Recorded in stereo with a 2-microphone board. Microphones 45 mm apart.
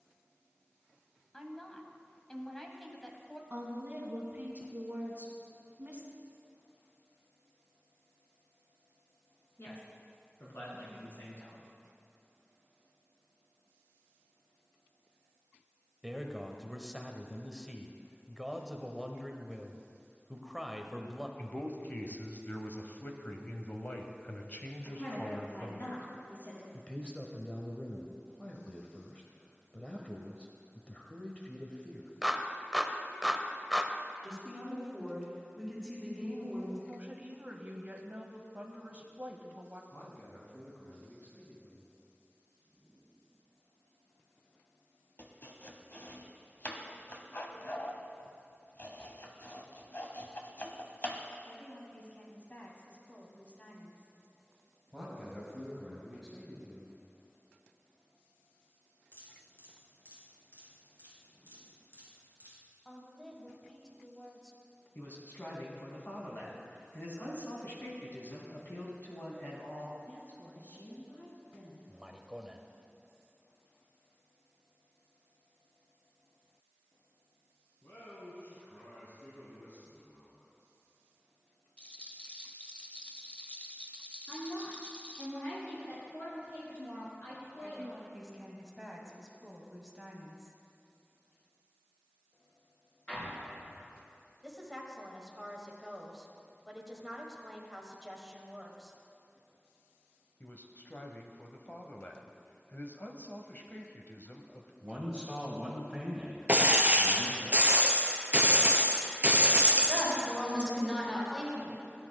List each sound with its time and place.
1.3 s a woman speaking: 10° left (ahead or behind), 1.4 m
3.5 s a woman speaking: 35° right (ahead or behind), 2.5 m
9.6 s a woman speaking: 55° left (ahead or behind), 3.5 m
16.0 s a man speaking: 5° right (ahead or behind), 0.9 m
21.4 s a man speaking: 35° left (ahead or behind), 1.1 m
24.8 s a woman speaking: 55° left (ahead or behind), 4.5 m
26.7 s a man speaking: 25° left (ahead or behind), 1.0 m
32.2 s a clap: 5° right (ahead or behind), 0.7 m
34.2 s a woman speaking: 15° left (ahead or behind), 3.5 m
36.9 s a woman speaking: 30° right (ahead or behind), 1.2 m
39.9 s a man speaking: 50° left (ahead or behind), 3 m
45.2 s chopping: 40° left (ahead or behind), 1.0 m
51.5 s a woman speaking: 35° left (ahead or behind), 2 m
54.9 s a man speaking: 5° left (ahead or behind), 4.5 m
59.1 s dripping: 60° left (ahead or behind), 4 m
62.9 s a woman speaking: 10° left (ahead or behind), 2.0 m
65.0 s a man speaking: 45° left (ahead or behind), 2.5 m
70.0 s a woman speaking: 55° left (ahead or behind), 3.5 m
71.9 s a man speaking: 20° right (ahead or behind), 0.9 m
77.8 s a man speaking: 65° left (ahead or behind), 3 m
81.8 s a rattle: 25° left (ahead or behind), 0.7 m
84.3 s a woman speaking: 50° left (ahead or behind), 4 m
87.6 s a woman speaking: 5° right (ahead or behind), 2 m
93.1 s an explosion: 35° left (ahead or behind), 3.5 m
94.4 s a woman speaking: centre (ahead or behind), 1.7 m
100.4 s a man speaking: 40° left (ahead or behind), 1.1 m
104.8 s a man speaking: 15° right (ahead or behind), 1.4 m
106.5 s breaking glass: 35° right (ahead or behind), 1.3 m
109.9 s a woman speaking: 15° left (ahead or behind), 4.5 m